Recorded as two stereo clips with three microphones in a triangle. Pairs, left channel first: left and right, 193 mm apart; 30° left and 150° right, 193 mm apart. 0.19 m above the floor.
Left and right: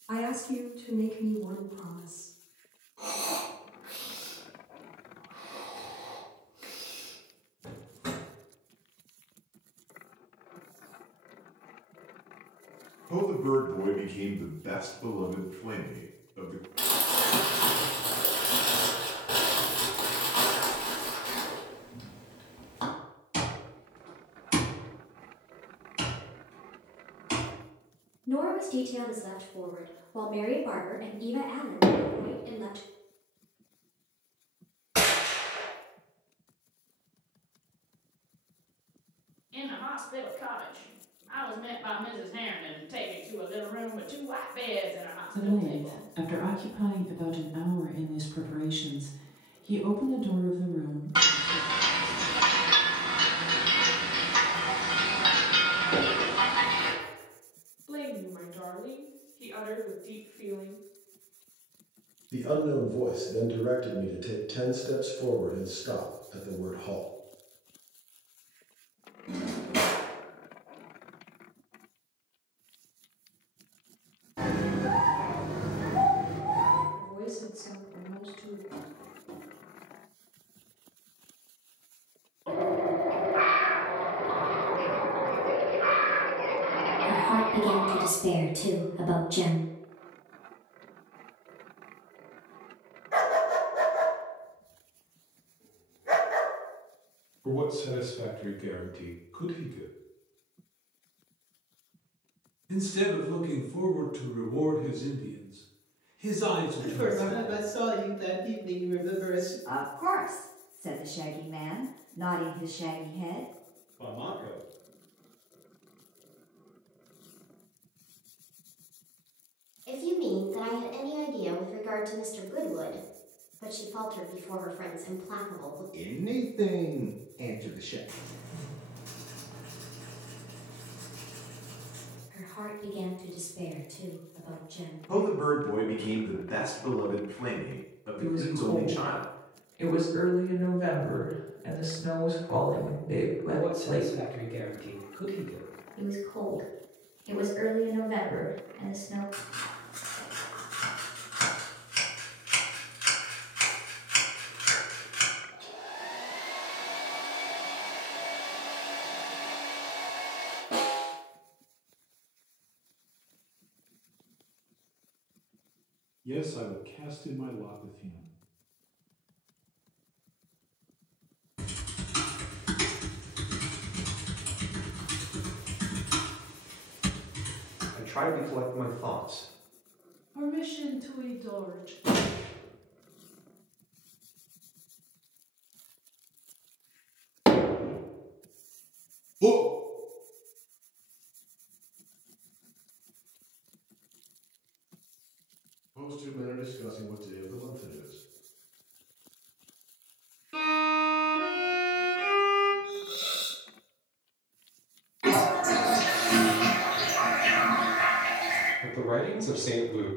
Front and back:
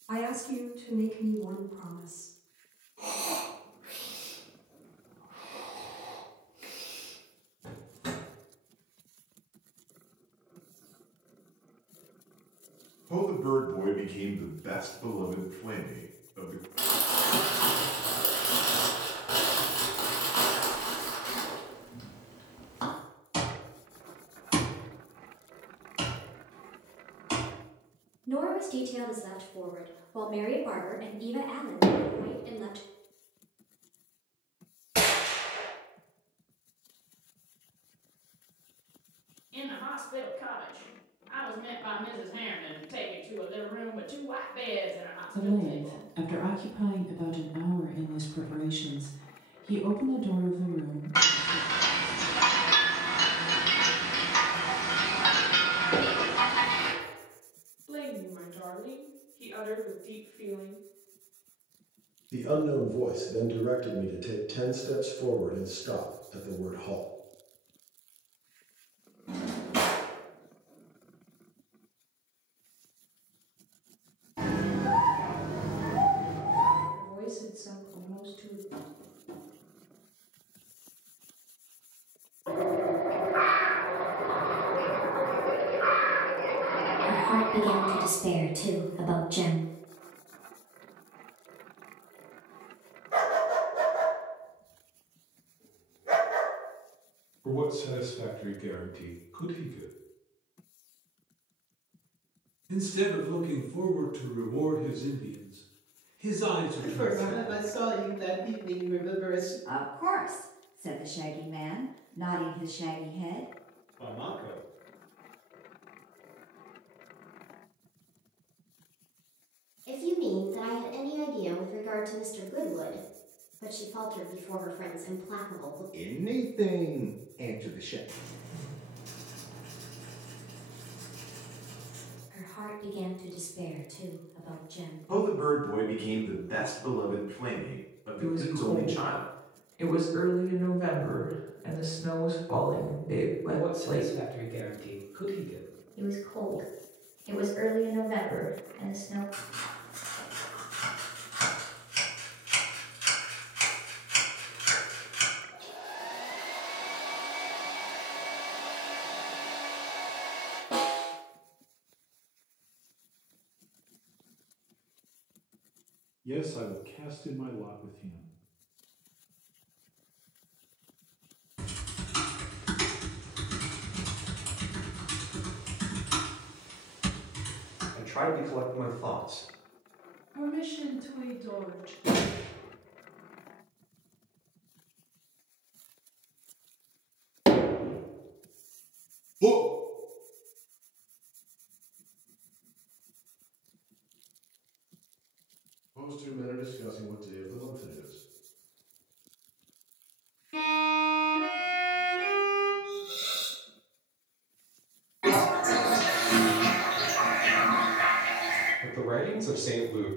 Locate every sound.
0.1 s a woman speaking: 125° right, 1.5 m
3.0 s breathing: 150° right, 1.1 m
7.6 s a drawer: 20° right, 1.1 m
13.1 s a man speaking: 90° right, 1.6 m
16.8 s crumpling: 80° left, 0.9 m
23.3 s an alarm clock: 100° right, 0.9 m
28.3 s a woman speaking: 120° left, 1.4 m
31.8 s hammering: 20° right, 0.9 m
35.0 s a gunshot: 155° right, 1.5 m
39.5 s a woman speaking: 15° right, 1.8 m
45.3 s a woman speaking: 115° right, 1.2 m
51.1 s a chime: 40° right, 0.5 m
55.9 s knocking: 105° right, 0.9 m
57.9 s a woman speaking: 145° right, 1.3 m
62.3 s a man speaking: 145° right, 1.4 m
69.3 s a drawer: 70° right, 1.5 m
74.4 s a scream: 120° right, 1.1 m
76.9 s a woman speaking: 70° right, 1.9 m
78.7 s tapping: 5° right, 0.8 m
82.5 s a bird: 45° right, 0.6 m
87.0 s a woman speaking: 70° right, 1.2 m
93.1 s a dog barking: 95° right, 0.8 m
97.4 s a man speaking: 5° left, 1.1 m
102.7 s a man speaking: 140° right, 1.7 m
106.8 s a man speaking: 75° right, 1.9 m
109.7 s a woman speaking: 120° right, 1.2 m
114.0 s a man speaking: 85° left, 1.1 m
119.9 s a woman speaking: 5° left, 1.5 m
125.9 s a man speaking: 95° right, 1.0 m
128.1 s writing: 160° right, 0.7 m
132.3 s a woman speaking: 25° right, 1.2 m
135.1 s a man speaking: 145° left, 1.1 m
138.2 s a woman speaking: 65° right, 1.8 m
143.5 s a man speaking: 80° right, 1.4 m
146.0 s a woman speaking: 70° right, 1.8 m
149.3 s scissors: 130° right, 1.5 m
155.5 s a hair dryer: 55° left, 1.0 m
160.7 s a snare drum: 60° right, 1.1 m
166.2 s a man speaking: 95° right, 1.0 m
171.6 s typing on a keyboard: 60° right, 1.8 m
177.9 s a man speaking: 20° right, 1.1 m
180.3 s a woman speaking: 145° right, 1.9 m
182.0 s a whoosh: 45° left, 0.6 m
187.5 s hammering: 165° right, 1.0 m
189.4 s a shout: 135° right, 1.4 m
195.9 s a man speaking: 15° right, 1.3 m
200.5 s a violin: straight ahead, 0.5 m
202.8 s a hiss: 30° left, 0.6 m
205.2 s a toilet flushing: 80° right, 1.8 m
208.8 s a man speaking: 90° right, 1.4 m